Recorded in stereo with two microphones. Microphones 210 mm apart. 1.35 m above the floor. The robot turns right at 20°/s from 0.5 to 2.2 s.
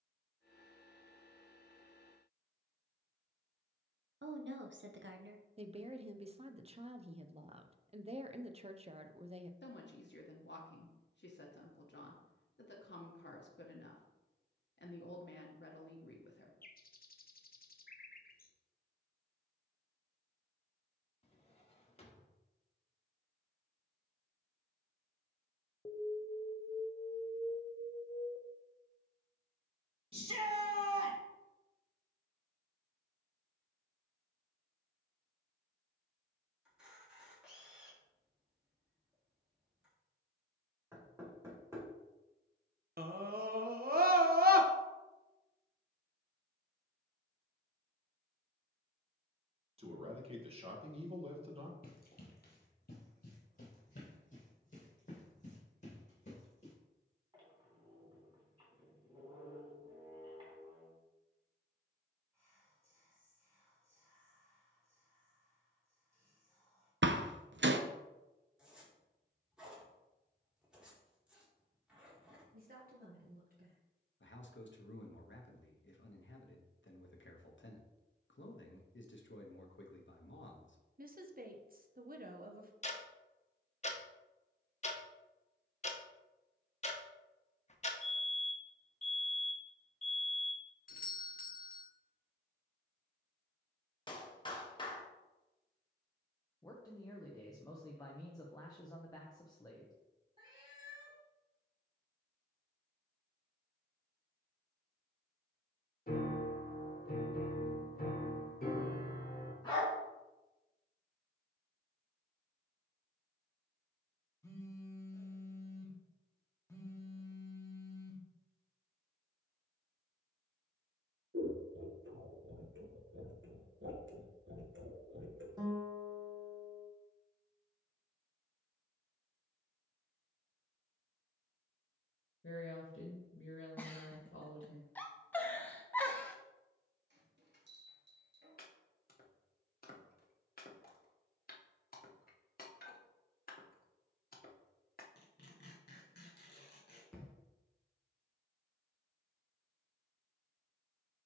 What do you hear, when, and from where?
4.2 s a woman speaking: 65° right (ahead or behind), 0.8 m
5.6 s a woman speaking: 30° right (ahead or behind), 0.5 m
9.6 s a woman speaking: 60° left (ahead or behind), 1.1 m
16.6 s a bird: 50° left (ahead or behind), 0.6 m
21.2 s a drawer: 30° left (ahead or behind), 1.2 m
25.9 s an alarm: 25° left (ahead or behind), 0.8 m
30.1 s a shout: 30° right (ahead or behind), 2 m
36.6 s a camera shutter: 5° right (ahead or behind), 3 m
40.9 s knocking: 15° right (ahead or behind), 3 m
43.0 s a scream: 50° right (ahead or behind), 1.1 m
49.8 s a man speaking: 30° right (ahead or behind), 1.5 m
51.8 s running footsteps: 50° left (ahead or behind), 1.9 m; by 56.7 s 35° left (ahead or behind), 4.5 m
57.3 s a squeak: 20° right (ahead or behind), 3 m
62.3 s whispering: 15° right (ahead or behind), 3 m
67.0 s a door slam: 65° right (ahead or behind), 0.5 m
68.6 s a zipper: 5° right (ahead or behind), 2.5 m
72.5 s a woman speaking: 45° right (ahead or behind), 1.2 m
74.2 s a man speaking: 70° left (ahead or behind), 1.2 m
81.0 s a woman speaking: 45° right (ahead or behind), 0.9 m
82.8 s ticking: 35° left (ahead or behind), 0.8 m
88.0 s a fire alarm: 35° left (ahead or behind), 3 m
90.9 s a doorbell: 45° left (ahead or behind), 0.5 m
94.1 s a clap: 25° left (ahead or behind), 1.3 m
96.6 s a man speaking: 20° left (ahead or behind), 0.9 m
100.4 s a cat meowing: 25° right (ahead or behind), 1.7 m
106.1 s a piano: 50° left (ahead or behind), 1.4 m
109.6 s a dog barking: 25° left (ahead or behind), 3.5 m
114.4 s a phone buzzing: 15° left (ahead or behind), 1.3 m
121.3 s scissors: 70° right (ahead or behind), 1.2 m
125.6 s a guitar: 20° right (ahead or behind), 1.6 m
132.4 s a woman speaking: 85° left, 1.5 m
133.8 s a giggle: 10° left (ahead or behind), 0.8 m
137.1 s a bell: 60° right (ahead or behind), 1.6 m
138.6 s chopping: 50° left (ahead or behind), 1.1 m
145.2 s tearing paper: 50° left (ahead or behind), 3 m
147.1 s a thud: 5° left (ahead or behind), 3 m